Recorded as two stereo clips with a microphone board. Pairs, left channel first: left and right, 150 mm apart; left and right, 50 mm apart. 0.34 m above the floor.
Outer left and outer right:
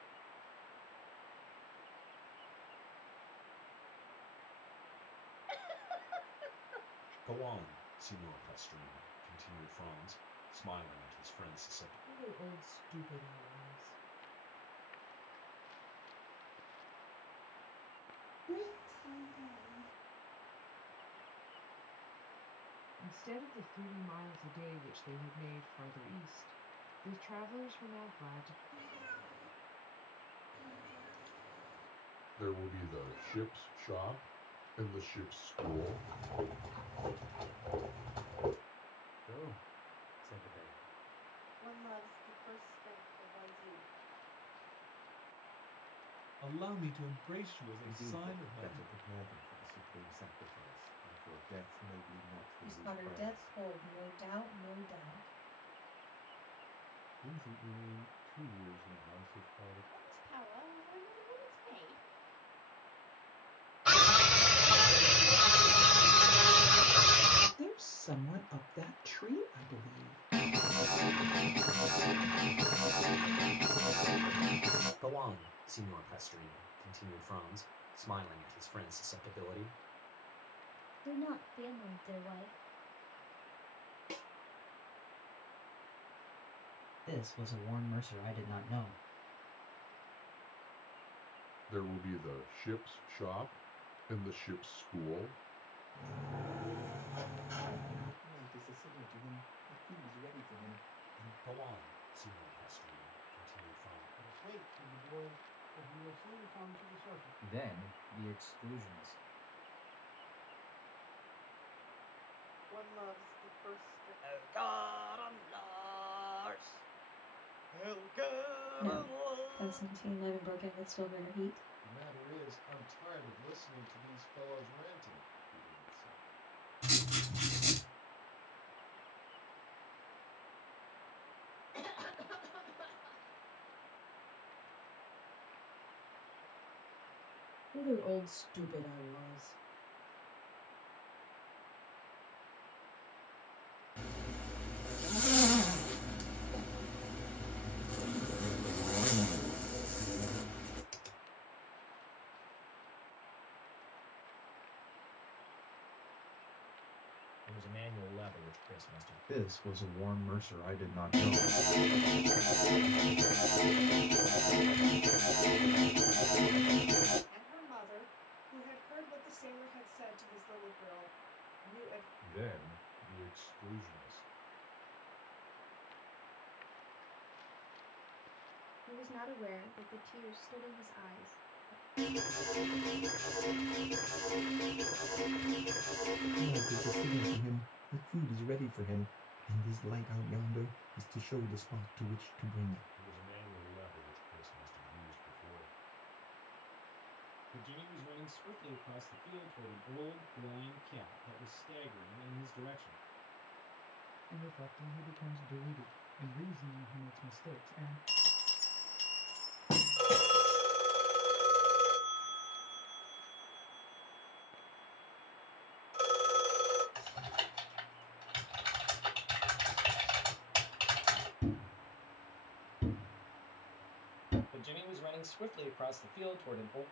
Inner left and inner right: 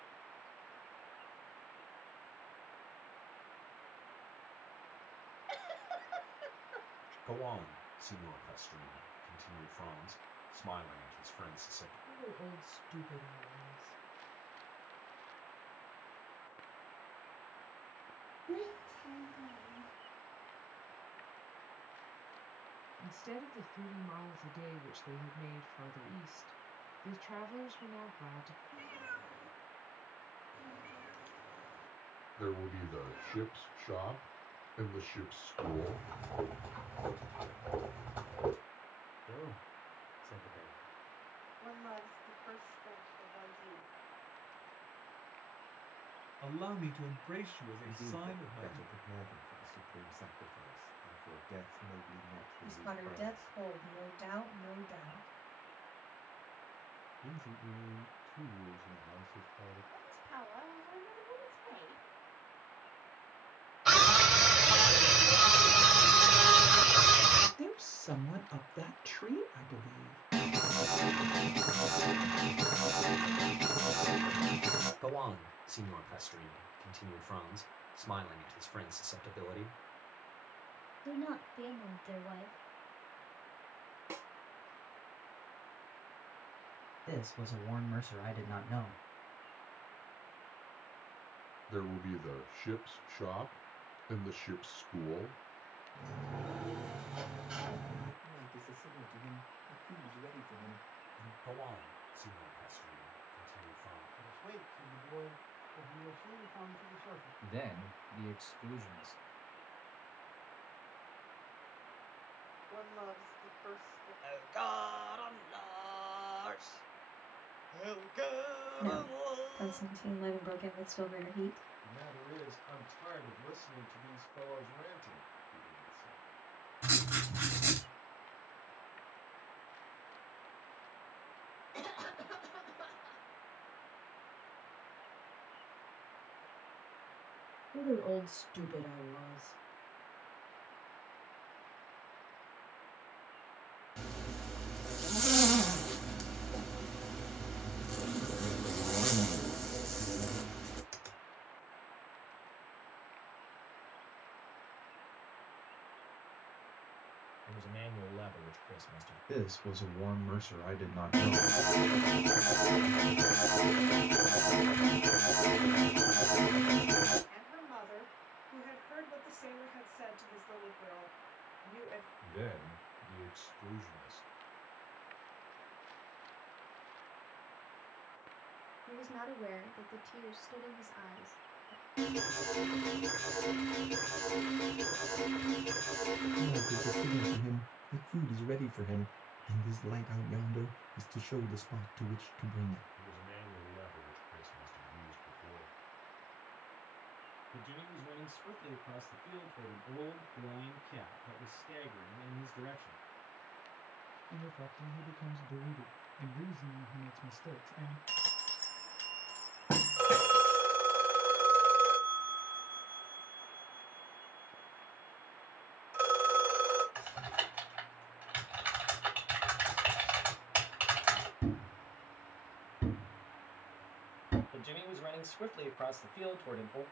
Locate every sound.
5.5 s a giggle: 10° right (ahead or behind), 0.6 m
7.3 s a man speaking: 50° left (ahead or behind), 1.6 m
12.1 s a woman speaking: 15° right (ahead or behind), 1.2 m
18.5 s a child speaking: 20° left (ahead or behind), 0.6 m
23.0 s a woman speaking: 10° right (ahead or behind), 1.2 m
28.7 s a cat meowing: 35° right (ahead or behind), 0.7 m
32.4 s a man speaking: 25° left (ahead or behind), 1.6 m
35.6 s breathing: 35° right (ahead or behind), 2 m
39.3 s a man speaking: 20° left (ahead or behind), 0.8 m
41.6 s a woman speaking: 40° right (ahead or behind), 1.8 m
46.4 s a man speaking: 35° right (ahead or behind), 1.0 m
47.8 s a man speaking: 15° right (ahead or behind), 1.0 m
52.6 s a woman speaking: 35° left (ahead or behind), 2.0 m
57.2 s a man speaking: 5° right (ahead or behind), 0.8 m
59.9 s a woman speaking: 40° right (ahead or behind), 1.7 m
63.9 s a scream: 5° right (ahead or behind), 1.7 m
67.6 s a woman speaking: 25° left (ahead or behind), 0.9 m
70.3 s an alarm: 10° right (ahead or behind), 1.2 m
75.0 s a man speaking: 20° right (ahead or behind), 1.1 m
81.0 s a woman speaking: 15° left (ahead or behind), 1.0 m
84.1 s a snare drum: 60° right (ahead or behind), 0.8 m
87.1 s a man speaking: 45° left (ahead or behind), 2 m
91.7 s a man speaking: 5° left (ahead or behind), 1.0 m
96.0 s a sliding door: 15° right (ahead or behind), 0.6 m
98.2 s a man speaking: 30° right (ahead or behind), 1.3 m
101.4 s a man speaking: 45° right (ahead or behind), 1.5 m
104.2 s a man speaking: 35° right (ahead or behind), 2 m
107.4 s a man speaking: 15° left (ahead or behind), 1.0 m
112.7 s a woman speaking: 15° right (ahead or behind), 1.6 m
114.2 s singing: 10° right (ahead or behind), 0.5 m
118.8 s a woman speaking: 45° left (ahead or behind), 1.7 m
121.8 s a man speaking: 35° left (ahead or behind), 1.7 m
126.8 s writing: 50° right (ahead or behind), 1.7 m
131.7 s a cough: 10° left (ahead or behind), 1.2 m
137.7 s a woman speaking: 25° left (ahead or behind), 1.2 m
144.0 s a zipper: 10° left (ahead or behind), 0.9 m
150.9 s a finger snap: 60° right (ahead or behind), 1.2 m
157.5 s a man speaking: centre (ahead or behind), 1.4 m
159.3 s a man speaking: 15° left (ahead or behind), 1.0 m
161.1 s an alarm: 50° left (ahead or behind), 1.7 m
167.3 s a woman speaking: 25° right (ahead or behind), 2 m
172.2 s a man speaking: 10° right (ahead or behind), 1.4 m
178.9 s a woman speaking: 10° right (ahead or behind), 0.9 m
182.0 s an alarm: 20° left (ahead or behind), 2.0 m
186.4 s a man speaking: 10° left (ahead or behind), 1.1 m
193.0 s a man speaking: 25° right (ahead or behind), 2 m
197.5 s a man speaking: 35° right (ahead or behind), 2 m
204.3 s a man speaking: 5° left (ahead or behind), 1.0 m
208.1 s a bell: 45° left (ahead or behind), 1.0 m
210.0 s a phone ringing: 40° right (ahead or behind), 1.5 m
216.9 s typing on a keyboard: 35° right (ahead or behind), 2 m
221.4 s a thud: 50° right (ahead or behind), 1.8 m
224.5 s a man speaking: 45° left (ahead or behind), 1.3 m